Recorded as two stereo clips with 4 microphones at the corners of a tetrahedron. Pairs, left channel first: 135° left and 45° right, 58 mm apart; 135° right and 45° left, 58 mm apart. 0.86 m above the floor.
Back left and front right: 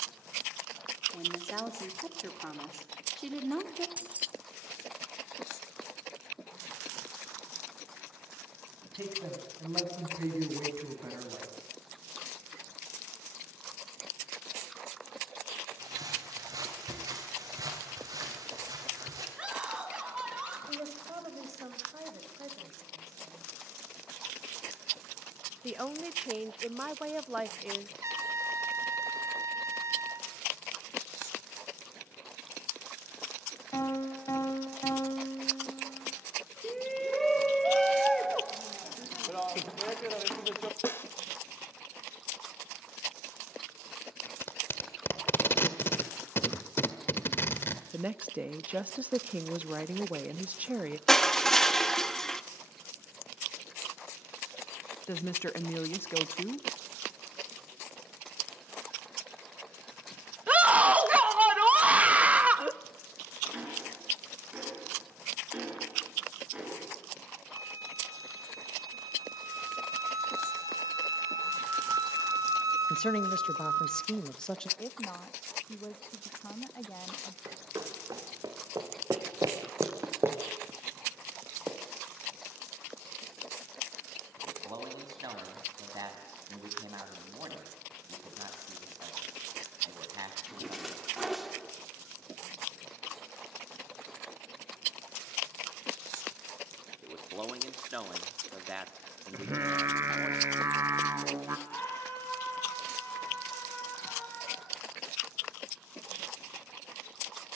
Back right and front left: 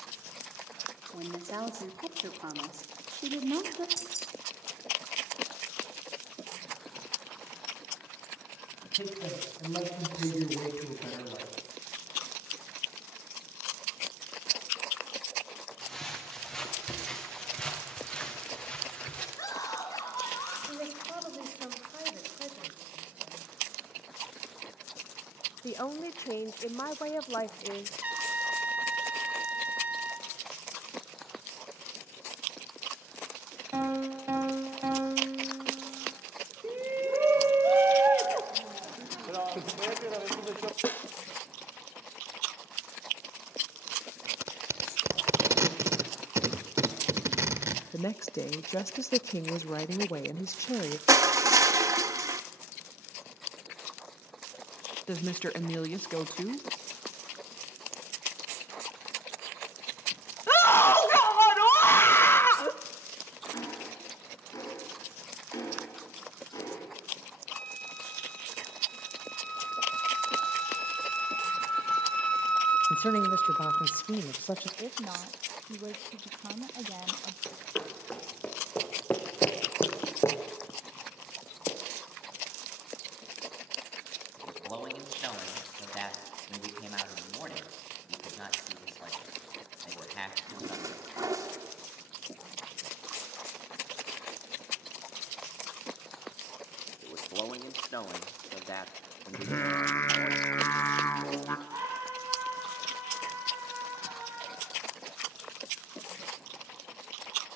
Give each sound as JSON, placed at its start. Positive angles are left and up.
{"t": 1.1, "sound": "a woman speaking", "azimuth_deg": 40, "distance_m": 2.5}
{"t": 4.0, "sound": "keys jangling", "azimuth_deg": -110, "distance_m": 1.5}
{"t": 8.9, "sound": "a man speaking", "azimuth_deg": -90, "distance_m": 7.0}
{"t": 15.8, "sound": "footsteps", "azimuth_deg": -45, "distance_m": 7.5}
{"t": 19.4, "sound": "a scream", "azimuth_deg": -120, "distance_m": 8.0}
{"t": 20.7, "sound": "a woman speaking", "azimuth_deg": -20, "distance_m": 4.0}
{"t": 25.6, "sound": "a woman speaking", "azimuth_deg": -120, "distance_m": 0.5}
{"t": 28.0, "sound": "a trumpet", "azimuth_deg": -15, "distance_m": 1.6}
{"t": 33.7, "sound": "a piano", "azimuth_deg": 95, "distance_m": 4.5}
{"t": 36.6, "sound": "a shout", "azimuth_deg": 50, "distance_m": 0.9}
{"t": 40.8, "sound": "a snare drum", "azimuth_deg": 175, "distance_m": 0.9}
{"t": 44.2, "sound": "tape being pulled", "azimuth_deg": 85, "distance_m": 1.5}
{"t": 47.9, "sound": "a woman speaking", "azimuth_deg": -105, "distance_m": 0.8}
{"t": 51.1, "sound": "crushing", "azimuth_deg": 50, "distance_m": 1.1}
{"t": 55.1, "sound": "a woman speaking", "azimuth_deg": 170, "distance_m": 0.8}
{"t": 60.5, "sound": "a scream", "azimuth_deg": -105, "distance_m": 1.0}
{"t": 63.5, "sound": "ticking", "azimuth_deg": -115, "distance_m": 7.5}
{"t": 67.5, "sound": "a flute", "azimuth_deg": -60, "distance_m": 4.5}
{"t": 72.9, "sound": "a man speaking", "azimuth_deg": -160, "distance_m": 1.1}
{"t": 74.8, "sound": "a woman speaking", "azimuth_deg": 85, "distance_m": 0.8}
{"t": 77.5, "sound": "running footsteps", "azimuth_deg": -45, "distance_m": 4.5}
{"t": 84.4, "sound": "a man speaking", "azimuth_deg": -45, "distance_m": 5.5}
{"t": 90.5, "sound": "a splash", "azimuth_deg": 40, "distance_m": 2.0}
{"t": 97.0, "sound": "a man speaking", "azimuth_deg": -120, "distance_m": 1.6}
{"t": 99.3, "sound": "singing", "azimuth_deg": -85, "distance_m": 1.8}
{"t": 101.7, "sound": "a scream", "azimuth_deg": 75, "distance_m": 9.5}